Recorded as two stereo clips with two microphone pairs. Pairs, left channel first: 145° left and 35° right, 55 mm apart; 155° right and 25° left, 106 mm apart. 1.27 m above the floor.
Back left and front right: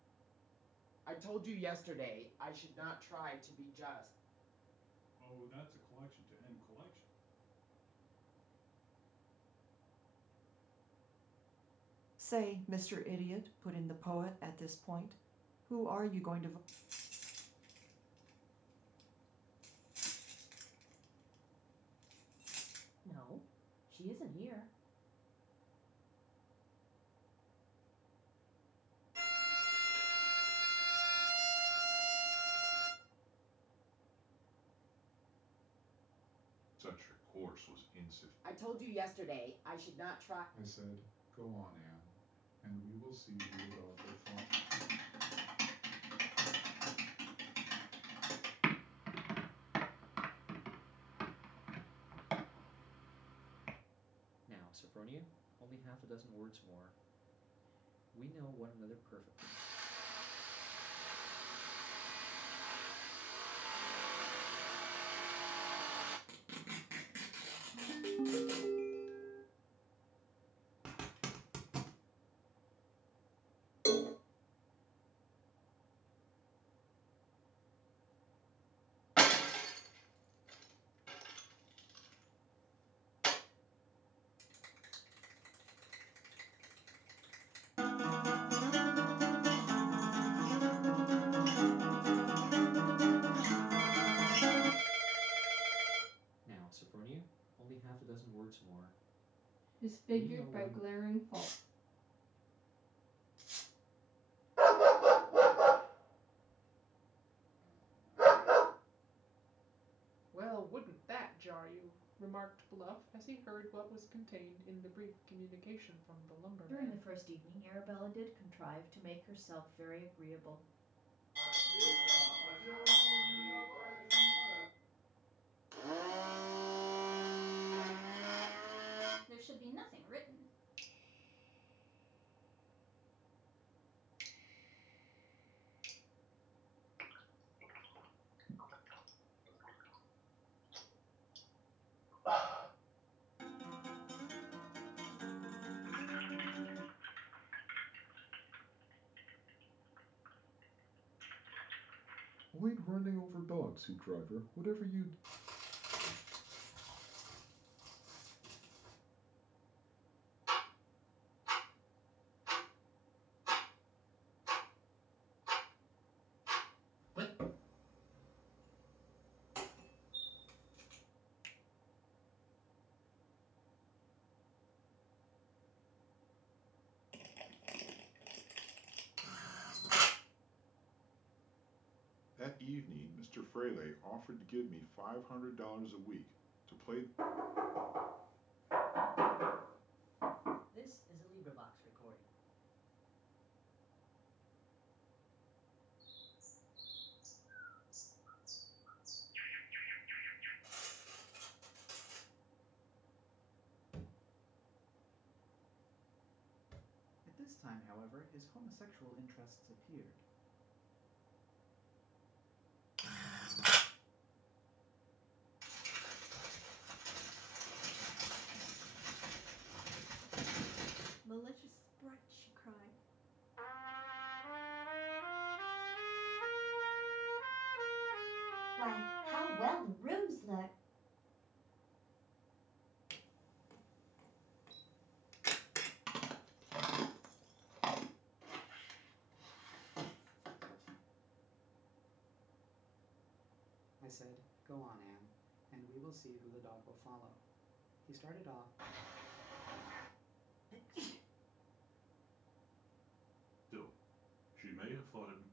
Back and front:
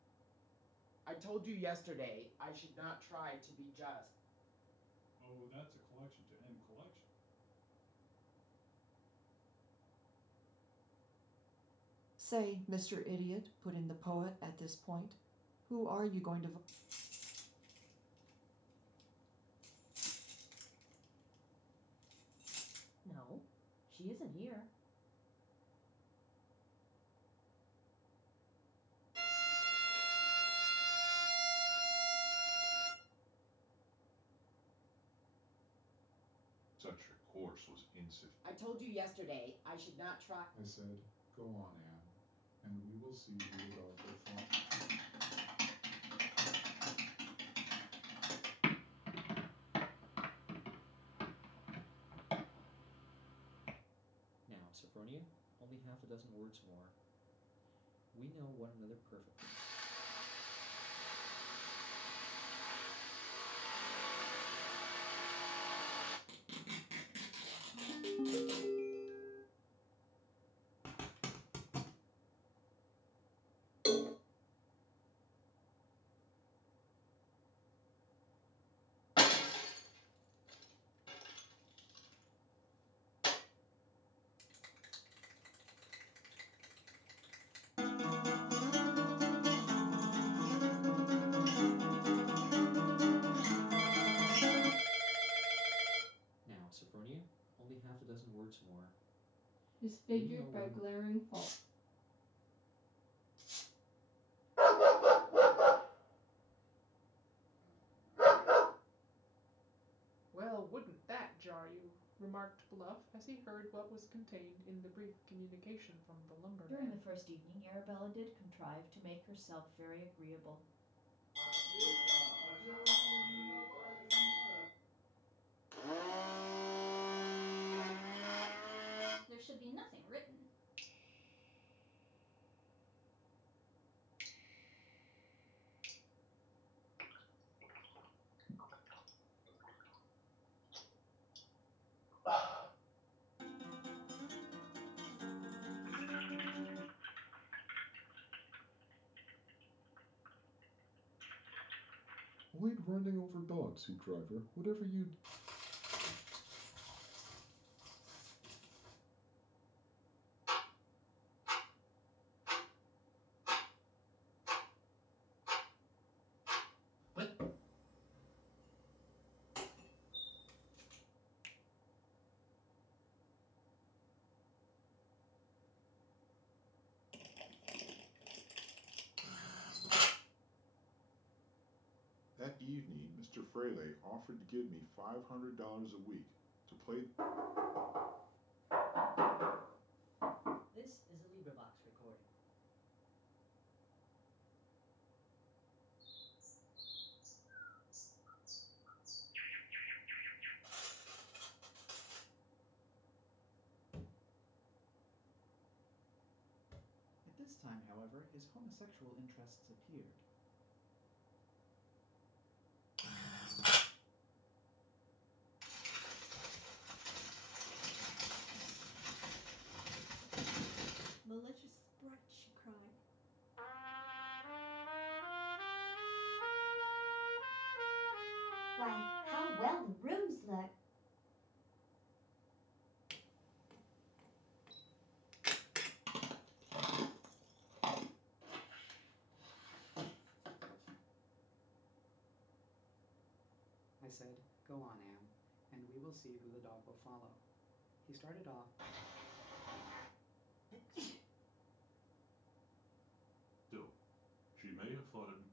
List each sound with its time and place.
1.1 s a woman speaking: 115° left, 0.7 m; by 4.1 s 45° right, 3 m
5.2 s a man speaking: 40° left, 1.8 m
12.2 s a woman speaking: 5° left, 0.5 m
16.7 s keys jangling: 110° right, 1.0 m
23.1 s a woman speaking: 70° right, 0.7 m
29.1 s a violin: 20° right, 1.0 m
36.8 s a man speaking: 20° right, 1.6 m
38.4 s a woman speaking: 5° right, 1.6 m
40.5 s a man speaking: 15° left, 1.8 m
43.4 s writing: 25° right, 1.8 m
48.6 s typing on a keyboard: 125° right, 0.9 m
54.5 s a man speaking: 35° left, 0.8 m
59.4 s sawing: 85° right, 0.5 m
66.3 s tearing paper: 5° left, 1.2 m
67.7 s a ringtone: 165° right, 0.7 m
70.8 s a zipper: 100° right, 0.8 m
73.8 s a cowbell: 105° left, 0.5 m
79.2 s breaking glass: 150° right, 0.8 m
84.4 s a finger snap: 60° right, 2.5 m
87.8 s a guitar: 25° right, 1.1 m
93.7 s a ringtone: 55° right, 3 m
96.5 s a man speaking: 5° right, 2 m
99.8 s a woman speaking: 105° right, 1.1 m
101.3 s tearing paper: 100° right, 1.5 m
104.6 s a dog barking: 85° right, 1.3 m
110.3 s a woman speaking: 30° right, 1.0 m
116.7 s a woman speaking: 5° left, 1.6 m
121.3 s a bell: 15° left, 1.5 m
125.7 s a blender: 80° right, 0.6 m
129.3 s a woman speaking: 15° right, 1.1 m
130.8 s dripping: 45° right, 0.8 m
137.0 s a gasp: 100° right, 1.8 m
143.4 s a guitar: 70° left, 1.0 m
145.8 s keys jangling: 20° right, 1.3 m
152.5 s a man speaking: 10° left, 0.7 m
155.2 s a crack: 55° right, 2.5 m
160.5 s ticking: 35° right, 2.5 m
167.4 s a crack: 85° right, 3 m
171.4 s a finger snap: 145° left, 0.9 m
177.1 s crushing: 175° right, 0.6 m
179.2 s a camera shutter: 15° right, 0.8 m
182.4 s a man speaking: 75° left, 0.7 m
187.2 s knocking: 20° right, 1.9 m
190.7 s a man speaking: 25° left, 2 m
196.0 s a bird: 45° right, 2 m
200.6 s cutlery clinking: 45° right, 2.5 m
203.9 s a thud: 155° right, 0.9 m
207.2 s a man speaking: 10° left, 0.9 m
213.0 s a camera shutter: 115° right, 0.7 m
215.6 s crumpling: 60° right, 2.5 m
221.2 s a woman speaking: 20° left, 1.0 m
223.6 s a trumpet: 160° left, 0.5 m
228.8 s a woman speaking: 45° right, 3.5 m
233.1 s a camera shutter: 110° left, 0.7 m
236.1 s chewing: 45° left, 0.7 m
238.4 s a squeak: 55° left, 1.4 m
244.0 s a man speaking: 75° right, 1.0 m
248.8 s a sliding door: 10° left, 1.6 m
250.7 s a sneeze: 95° right, 1.6 m
253.7 s a man speaking: 25° right, 1.3 m